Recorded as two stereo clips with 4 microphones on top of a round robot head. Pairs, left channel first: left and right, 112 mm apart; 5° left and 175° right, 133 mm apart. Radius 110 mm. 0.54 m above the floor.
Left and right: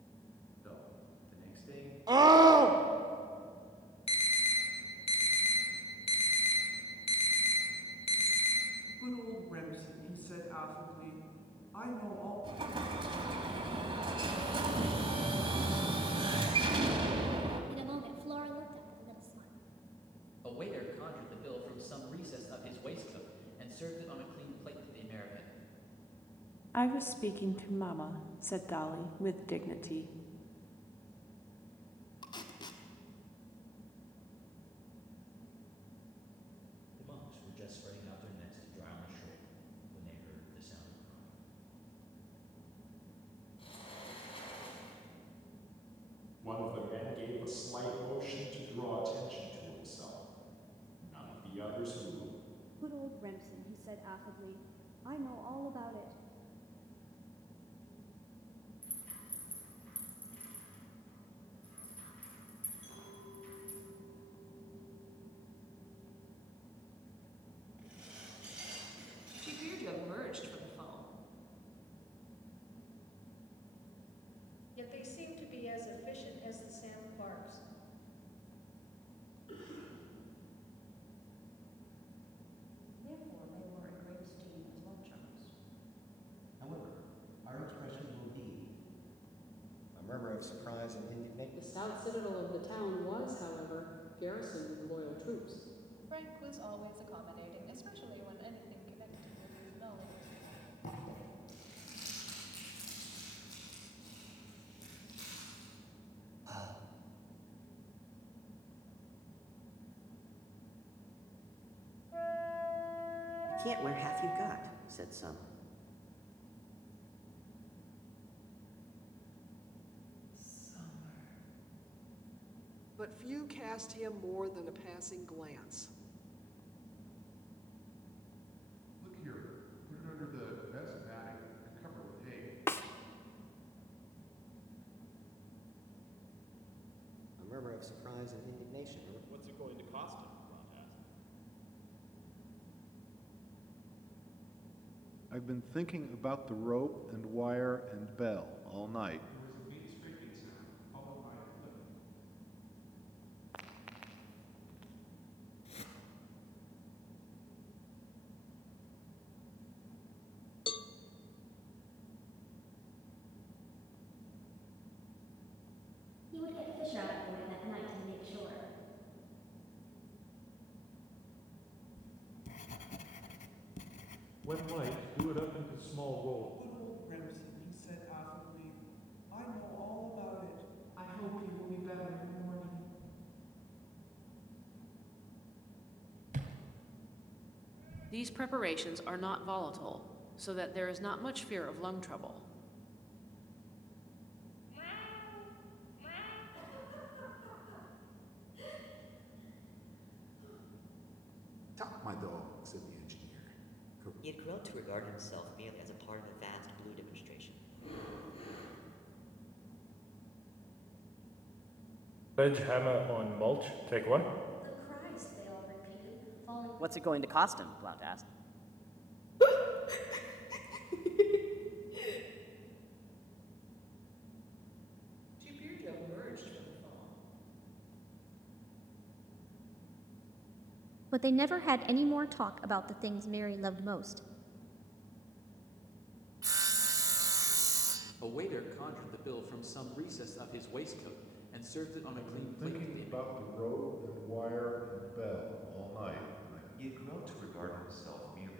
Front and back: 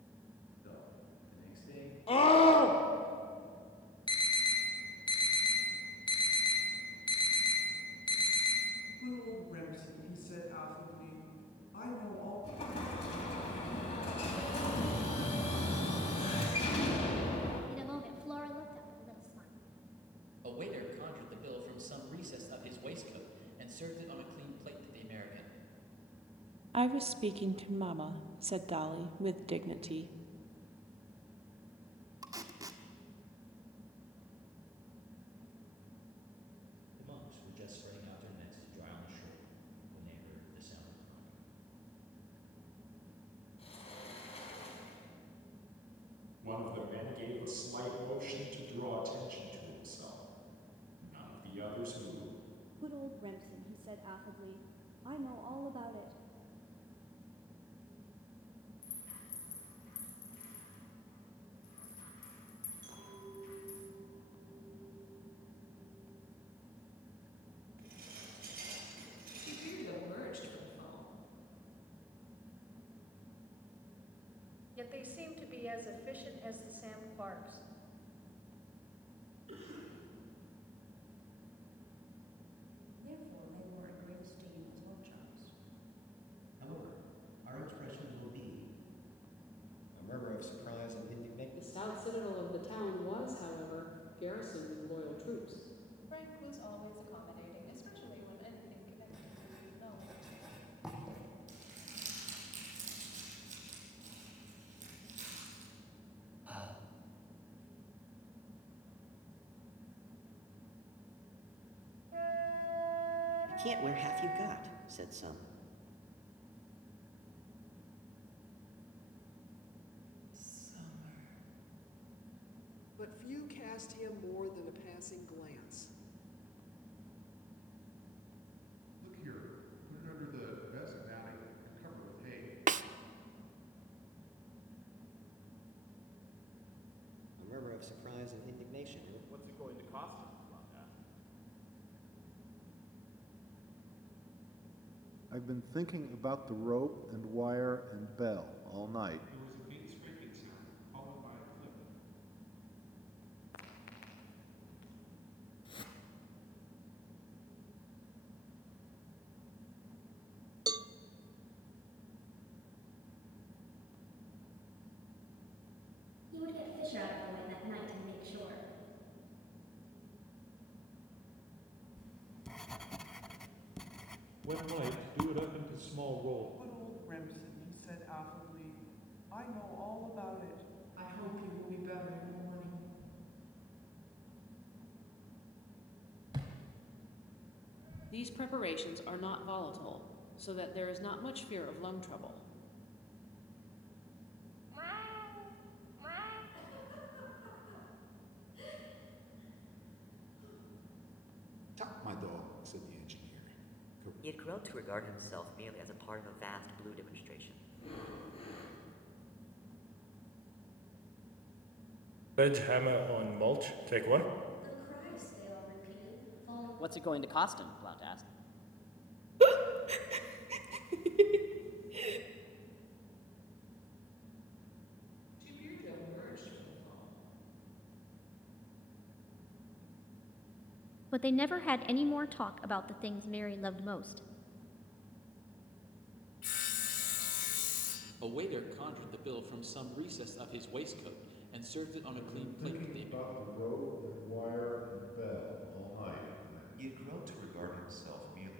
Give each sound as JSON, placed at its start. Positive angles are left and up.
{"t": 0.6, "sound": "a man speaking", "azimuth_deg": 10, "distance_m": 8.5}
{"t": 2.1, "sound": "a scream", "azimuth_deg": -40, "distance_m": 1.7}
{"t": 4.1, "sound": "an alarm", "azimuth_deg": 60, "distance_m": 4.5}
{"t": 9.0, "sound": "a woman speaking", "azimuth_deg": 15, "distance_m": 6.5}
{"t": 12.4, "sound": "an explosion", "azimuth_deg": -45, "distance_m": 3.5}
{"t": 17.7, "sound": "a woman speaking", "azimuth_deg": -90, "distance_m": 1.8}
{"t": 20.4, "sound": "a man speaking", "azimuth_deg": 170, "distance_m": 3.5}
{"t": 26.7, "sound": "a woman speaking", "azimuth_deg": 155, "distance_m": 1.2}
{"t": 32.2, "sound": "tape being pulled", "azimuth_deg": 125, "distance_m": 1.7}
{"t": 37.0, "sound": "a man speaking", "azimuth_deg": 170, "distance_m": 3.0}
{"t": 43.6, "sound": "a sliding door", "azimuth_deg": 50, "distance_m": 4.5}
{"t": 46.4, "sound": "a man speaking", "azimuth_deg": 175, "distance_m": 6.5}
{"t": 52.8, "sound": "a woman speaking", "azimuth_deg": -140, "distance_m": 1.0}
{"t": 58.8, "sound": "a rattle", "azimuth_deg": 10, "distance_m": 6.5}
{"t": 62.8, "sound": "a clink", "azimuth_deg": 125, "distance_m": 6.0}
{"t": 67.8, "sound": "dishes clattering", "azimuth_deg": -170, "distance_m": 8.5}
{"t": 69.4, "sound": "a woman speaking", "azimuth_deg": -5, "distance_m": 5.5}
{"t": 74.8, "sound": "a woman speaking", "azimuth_deg": 105, "distance_m": 3.0}
{"t": 79.5, "sound": "a cough", "azimuth_deg": 145, "distance_m": 7.5}
{"t": 83.0, "sound": "a woman speaking", "azimuth_deg": 175, "distance_m": 4.5}
{"t": 86.6, "sound": "a man speaking", "azimuth_deg": -155, "distance_m": 5.5}
{"t": 90.0, "sound": "a man speaking", "azimuth_deg": 25, "distance_m": 4.0}
{"t": 91.6, "sound": "a woman speaking", "azimuth_deg": 45, "distance_m": 2.5}
{"t": 96.1, "sound": "a woman speaking", "azimuth_deg": -45, "distance_m": 3.5}
{"t": 99.1, "sound": "writing", "azimuth_deg": 100, "distance_m": 8.5}
{"t": 101.5, "sound": "crumpling", "azimuth_deg": 155, "distance_m": 6.0}
{"t": 106.5, "sound": "breathing", "azimuth_deg": -110, "distance_m": 1.3}
{"t": 112.1, "sound": "a flute", "azimuth_deg": 165, "distance_m": 1.6}
{"t": 113.5, "sound": "a man speaking", "azimuth_deg": -160, "distance_m": 1.4}
{"t": 120.3, "sound": "whispering", "azimuth_deg": 165, "distance_m": 3.5}
{"t": 123.0, "sound": "a woman speaking", "azimuth_deg": -5, "distance_m": 1.5}
{"t": 129.0, "sound": "a man speaking", "azimuth_deg": -175, "distance_m": 5.0}
{"t": 132.7, "sound": "a snare drum", "azimuth_deg": 160, "distance_m": 0.7}
{"t": 137.4, "sound": "a man speaking", "azimuth_deg": -150, "distance_m": 1.9}
{"t": 139.3, "sound": "a man speaking", "azimuth_deg": -100, "distance_m": 2.5}
{"t": 145.3, "sound": "a man speaking", "azimuth_deg": -170, "distance_m": 0.7}
{"t": 149.3, "sound": "a man speaking", "azimuth_deg": 145, "distance_m": 5.0}
{"t": 153.5, "sound": "footsteps", "azimuth_deg": -10, "distance_m": 2.5}
{"t": 155.7, "sound": "a whoosh", "azimuth_deg": 60, "distance_m": 1.8}
{"t": 160.7, "sound": "a cowbell", "azimuth_deg": 125, "distance_m": 0.6}
{"t": 166.3, "sound": "a woman speaking", "azimuth_deg": -170, "distance_m": 7.0}
{"t": 172.0, "sound": "writing", "azimuth_deg": 90, "distance_m": 0.7}
{"t": 174.5, "sound": "a man speaking", "azimuth_deg": 165, "distance_m": 1.6}
{"t": 176.6, "sound": "a woman speaking", "azimuth_deg": 85, "distance_m": 3.5}
{"t": 181.0, "sound": "a woman speaking", "azimuth_deg": 170, "distance_m": 7.5}
{"t": 183.0, "sound": "a thud", "azimuth_deg": -110, "distance_m": 1.8}
{"t": 188.1, "sound": "a woman speaking", "azimuth_deg": 0, "distance_m": 1.5}
{"t": 194.7, "sound": "a cat meowing", "azimuth_deg": 120, "distance_m": 1.7}
{"t": 196.5, "sound": "a giggle", "azimuth_deg": 55, "distance_m": 10.0}
{"t": 201.8, "sound": "a man speaking", "azimuth_deg": -155, "distance_m": 2.0}
{"t": 204.2, "sound": "a man speaking", "azimuth_deg": 80, "distance_m": 2.0}
{"t": 207.7, "sound": "breathing", "azimuth_deg": 55, "distance_m": 4.0}
{"t": 212.4, "sound": "hammering", "azimuth_deg": -170, "distance_m": 1.2}
{"t": 214.6, "sound": "a woman speaking", "azimuth_deg": 20, "distance_m": 5.5}
{"t": 216.8, "sound": "a man speaking", "azimuth_deg": -35, "distance_m": 0.8}
{"t": 219.4, "sound": "a giggle", "azimuth_deg": 145, "distance_m": 1.4}
{"t": 225.4, "sound": "a woman speaking", "azimuth_deg": -15, "distance_m": 9.0}
{"t": 231.1, "sound": "a woman speaking", "azimuth_deg": -60, "distance_m": 0.7}
{"t": 236.4, "sound": "sawing", "azimuth_deg": -30, "distance_m": 0.7}
{"t": 238.2, "sound": "a man speaking", "azimuth_deg": 150, "distance_m": 2.0}
{"t": 242.2, "sound": "a man speaking", "azimuth_deg": 10, "distance_m": 4.0}
{"t": 246.8, "sound": "a man speaking", "azimuth_deg": 170, "distance_m": 4.0}